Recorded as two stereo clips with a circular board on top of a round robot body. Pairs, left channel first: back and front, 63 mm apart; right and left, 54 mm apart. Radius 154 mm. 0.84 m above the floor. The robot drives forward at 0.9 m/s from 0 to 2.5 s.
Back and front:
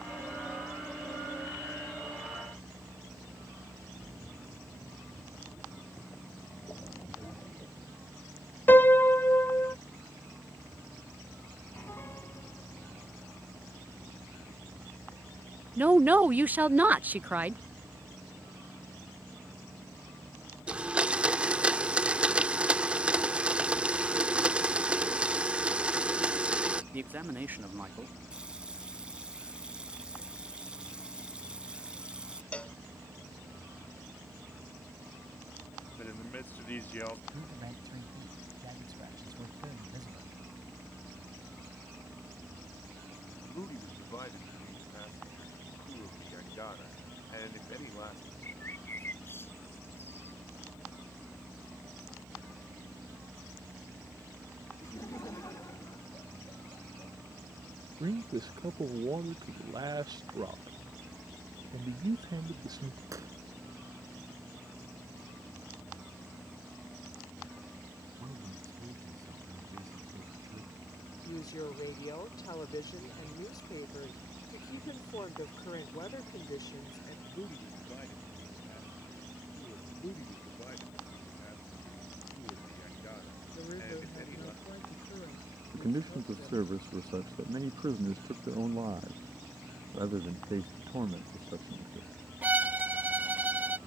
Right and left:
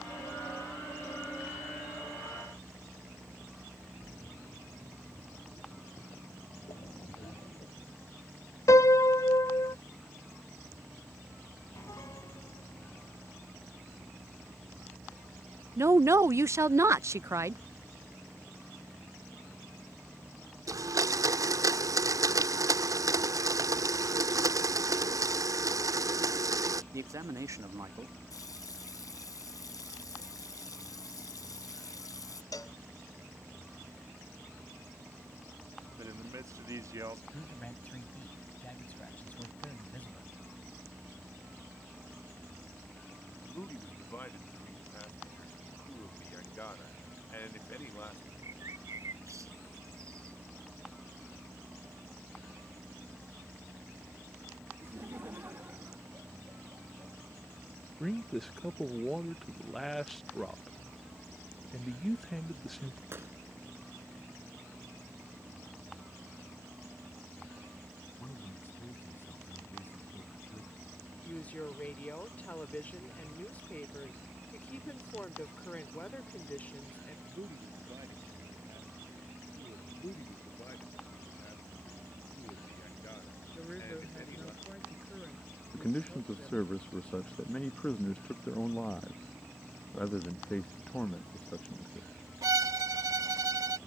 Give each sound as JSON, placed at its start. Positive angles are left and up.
{"t": 4.0, "sound": "a splash", "azimuth_deg": -115}
{"t": 8.7, "sound": "a piano", "azimuth_deg": -120}
{"t": 11.8, "sound": "a piano", "azimuth_deg": -125}
{"t": 15.8, "sound": "a woman speaking", "azimuth_deg": 60}
{"t": 20.7, "sound": "a blender", "azimuth_deg": 75}
{"t": 26.9, "sound": "a man speaking", "azimuth_deg": 60}
{"t": 28.3, "sound": "a running tap", "azimuth_deg": -80}
{"t": 32.5, "sound": "a cowbell", "azimuth_deg": -110}
{"t": 36.0, "sound": "a man speaking", "azimuth_deg": 115}
{"t": 37.3, "sound": "a man speaking", "azimuth_deg": -25}
{"t": 43.5, "sound": "a man speaking", "azimuth_deg": -145}
{"t": 48.4, "sound": "a bird", "azimuth_deg": 120}
{"t": 54.8, "sound": "laughter", "azimuth_deg": 140}
{"t": 58.0, "sound": "a man speaking", "azimuth_deg": -5}
{"t": 63.1, "sound": "a gunshot", "azimuth_deg": 40}
{"t": 68.2, "sound": "a man speaking", "azimuth_deg": -40}
{"t": 71.2, "sound": "a woman speaking", "azimuth_deg": -155}
{"t": 77.3, "sound": "a man speaking", "azimuth_deg": 125}
{"t": 79.9, "sound": "a man speaking", "azimuth_deg": -135}
{"t": 83.5, "sound": "a woman speaking", "azimuth_deg": -170}
{"t": 85.7, "sound": "a man speaking", "azimuth_deg": -20}
{"t": 92.4, "sound": "a violin", "azimuth_deg": 65}